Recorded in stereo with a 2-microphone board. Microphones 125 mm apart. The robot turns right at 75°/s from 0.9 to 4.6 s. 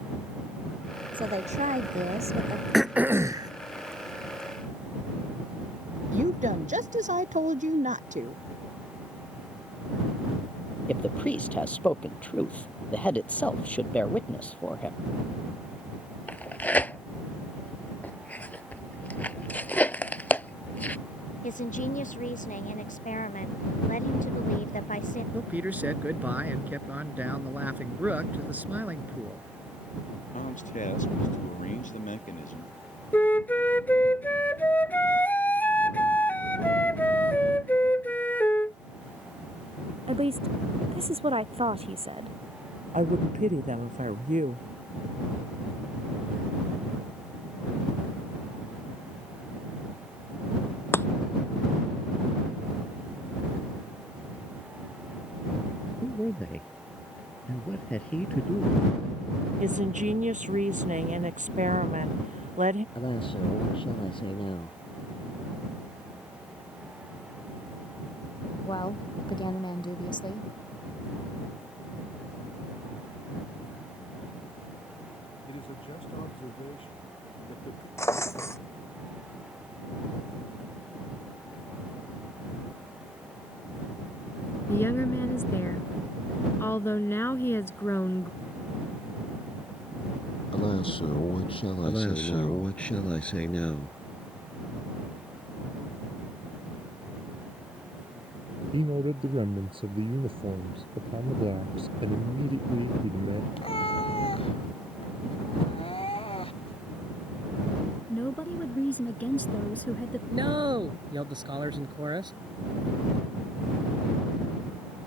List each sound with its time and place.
1.1 s a woman speaking: 140° right; by 2.6 s 30° right
2.7 s throat clearing: straight behind; by 3.5 s 125° right
6.1 s a woman speaking: 75° right (ahead or behind)
10.9 s a man speaking: 10° left (ahead or behind)
16.3 s tearing paper: 10° left (ahead or behind)
21.4 s a woman speaking: 85° left
25.3 s a man speaking: 15° right (ahead or behind)
30.3 s a man speaking: 80° left
33.1 s a flute: 15° left (ahead or behind)
40.1 s a woman speaking: 50° right (ahead or behind)
42.9 s a woman speaking: 75° right (ahead or behind)
50.9 s chopping: 15° left (ahead or behind)
56.0 s a man speaking: 10° left (ahead or behind)
59.6 s a woman speaking: 75° right (ahead or behind)
63.0 s a man speaking: 40° left (ahead or behind)
68.7 s a woman speaking: 40° left (ahead or behind)
75.5 s a man speaking: 45° left (ahead or behind)
78.0 s a drawer: 20° left (ahead or behind)
84.7 s a woman speaking: 20° left (ahead or behind)
90.5 s a man speaking: 45° left (ahead or behind)
91.8 s a man speaking: 10° left (ahead or behind)
98.7 s a man speaking: 45° right (ahead or behind)
103.5 s a cat meowing: 45° left (ahead or behind)
108.1 s a woman speaking: 10° left (ahead or behind)
110.3 s a man speaking: 35° right (ahead or behind)